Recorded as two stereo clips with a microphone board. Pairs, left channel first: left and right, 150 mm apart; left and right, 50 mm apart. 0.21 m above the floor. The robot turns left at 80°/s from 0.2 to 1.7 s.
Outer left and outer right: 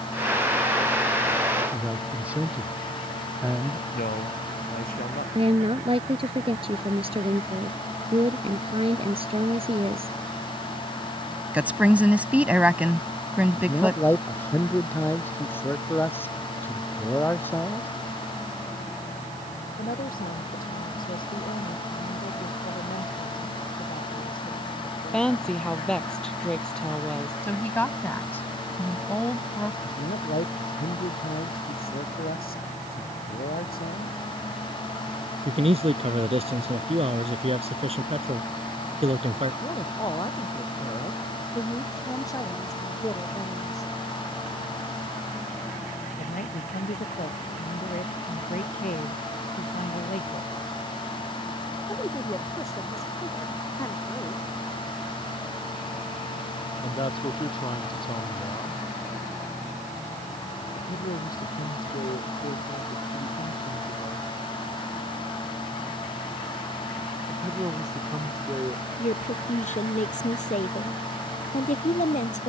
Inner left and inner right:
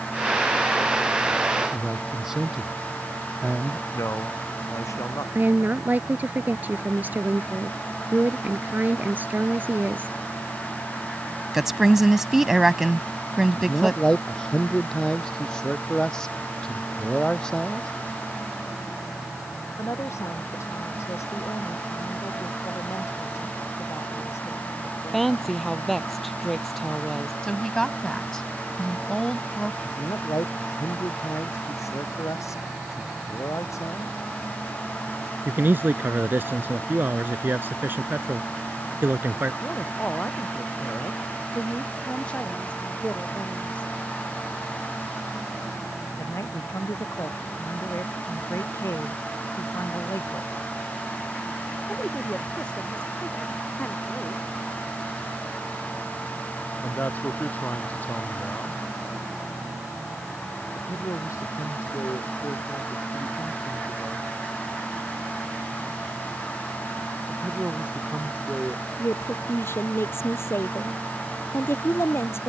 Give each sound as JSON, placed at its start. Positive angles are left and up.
{"t": 1.7, "sound": "a man speaking", "side_deg": -10}
{"t": 3.9, "sound": "a man speaking", "side_deg": 80}
{"t": 5.3, "sound": "a woman speaking", "side_deg": -40}
{"t": 11.5, "sound": "a woman speaking", "side_deg": -10}
{"t": 13.6, "sound": "a man speaking", "side_deg": 15}
{"t": 19.8, "sound": "a woman speaking", "side_deg": 70}
{"t": 25.1, "sound": "a woman speaking", "side_deg": 5}
{"t": 27.4, "sound": "a woman speaking", "side_deg": 10}
{"t": 29.9, "sound": "a man speaking", "side_deg": 85}
{"t": 35.5, "sound": "a man speaking", "side_deg": -45}
{"t": 39.6, "sound": "a man speaking", "side_deg": 35}
{"t": 41.5, "sound": "a woman speaking", "side_deg": 25}
{"t": 46.2, "sound": "a man speaking", "side_deg": 65}
{"t": 51.9, "sound": "a woman speaking", "side_deg": 25}
{"t": 56.8, "sound": "a man speaking", "side_deg": 35}
{"t": 60.8, "sound": "a man speaking", "side_deg": 75}
{"t": 67.3, "sound": "a man speaking", "side_deg": -25}
{"t": 69.0, "sound": "a woman speaking", "side_deg": 55}